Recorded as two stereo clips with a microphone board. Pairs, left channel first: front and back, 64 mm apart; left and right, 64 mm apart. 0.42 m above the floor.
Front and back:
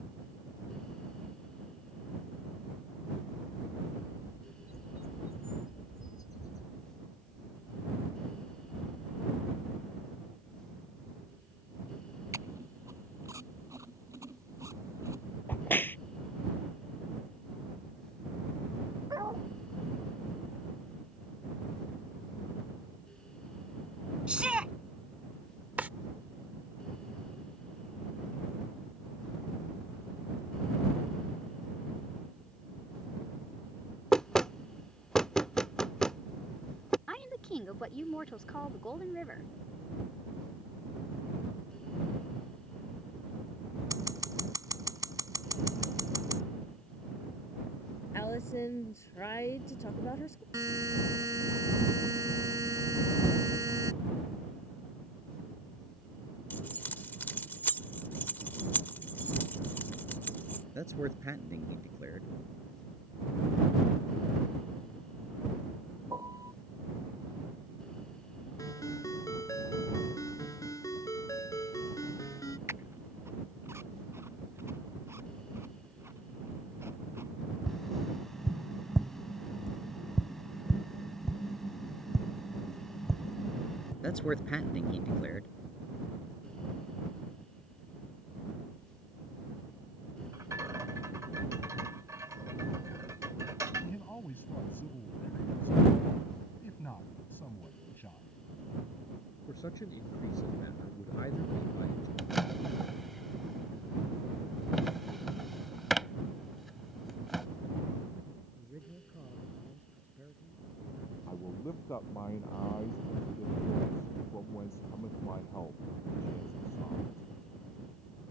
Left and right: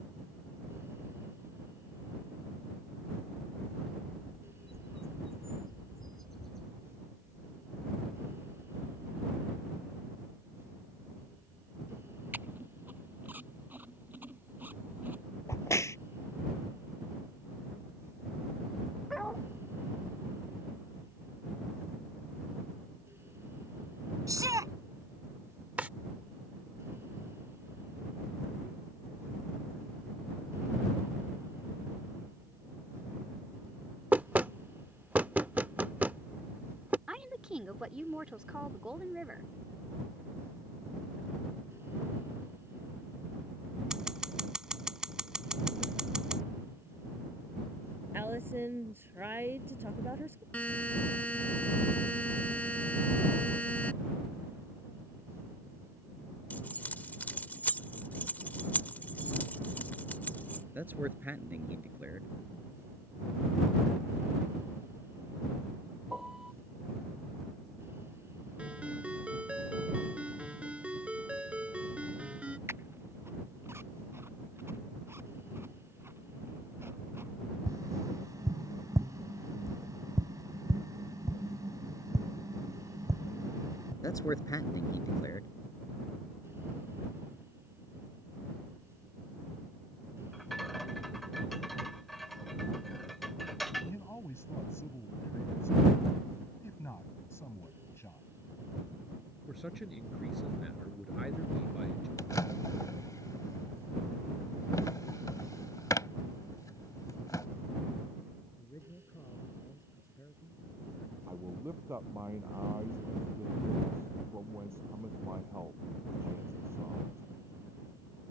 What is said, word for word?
King of what you mortals call the Golden River. Allison tried to talk about her school. That's worth patenting, he declared. That's worth patenting, he declared. He had always thought Sybil very considerate, if not somewhat shy. For such an increase of manner would either be by original cause of prosperity. I will lift up mine eyes unto the hills, from whence cometh my help, perchance the psalmist.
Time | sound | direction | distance
4.0 | a bird | 5° left | ?
12.3 | a squeak | 150° right | ?
15.5 | a crack | 55° left | ?
19.1 | a dog barking | 175° left | ?
24.3 | a shout | 110° right | ?
25.8 | a drawer | 140° right | ?
34.1 | knocking | 70° right | ?
37.1 | a woman speaking | 50° right | ?
43.9 | scissors | 170° right | ?
48.1 | a woman speaking | 40° right | ?
50.5 | a buzzer | 160° left | ?
56.5 | keys jangling | 45° left | ?
60.8 | a man speaking | 145° right | ?
66.1 | a piano | 170° right | ?
68.6 | a ringtone | 20° right | ?
72.7 | a squeak | 135° right | ?
77.7 | tapping | 85° right | ?
84.0 | a man speaking | 75° left | ?
90.3 | a rattle | straight behind | ?
93.8 | a man speaking | 55° left | ?
99.5 | a man speaking | straight ahead | ?
102.2 | a drawer | 90° left | ?
108.6 | a man speaking | 125° left | ?
111.3 | a man speaking | 45° right | ?